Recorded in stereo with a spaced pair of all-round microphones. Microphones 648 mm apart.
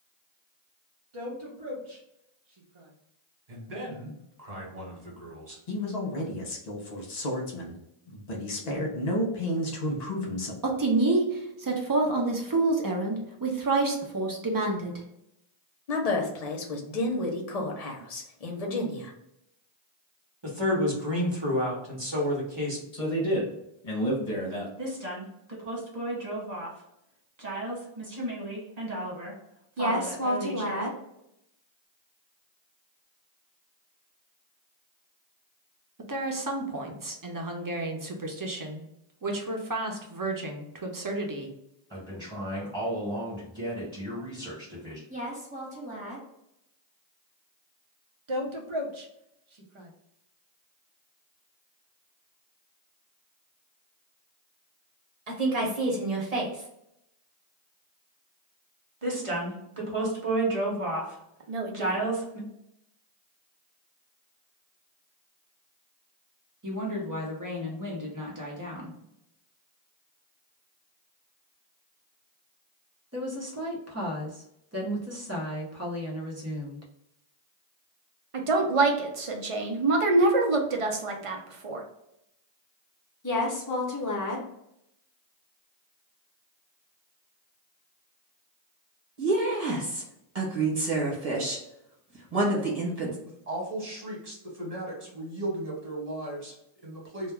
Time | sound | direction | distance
1.1 | a woman speaking | 50° right (ahead or behind) | 0.7 m
3.5 | a man speaking | 75° right (ahead or behind) | 1.1 m
5.7 | a man speaking | 85° left | 0.8 m
10.6 | a woman speaking | 35° right (ahead or behind) | 0.6 m
15.9 | a woman speaking | 70° left (ahead or behind) | 0.8 m
20.4 | a man speaking | 40° right (ahead or behind) | 1.0 m
22.9 | a man speaking | 70° left (ahead or behind) | 1.1 m
24.8 | a woman speaking | 85° right | 1.3 m
29.8 | a woman speaking | 25° right (ahead or behind) | 0.9 m
36.0 | a woman speaking | 35° right (ahead or behind) | 0.5 m
41.9 | a man speaking | 5° right (ahead or behind) | 1.4 m
45.1 | a woman speaking | 10° right (ahead or behind) | 1.4 m
48.3 | a woman speaking | 50° right (ahead or behind) | 0.7 m
55.3 | a woman speaking | 70° right (ahead or behind) | 1.0 m
59.0 | a woman speaking | 55° right (ahead or behind) | 1.0 m
61.4 | a woman speaking | 70° right (ahead or behind) | 0.6 m
66.6 | a woman speaking | 30° right (ahead or behind) | 0.9 m
73.1 | a woman speaking | 25° right (ahead or behind) | 0.7 m
78.3 | a woman speaking | 55° right (ahead or behind) | 0.6 m
83.2 | a woman speaking | 30° left (ahead or behind) | 0.8 m
89.2 | a woman speaking | 65° right (ahead or behind) | 1.2 m
93.3 | a woman speaking | 65° right (ahead or behind) | 1.2 m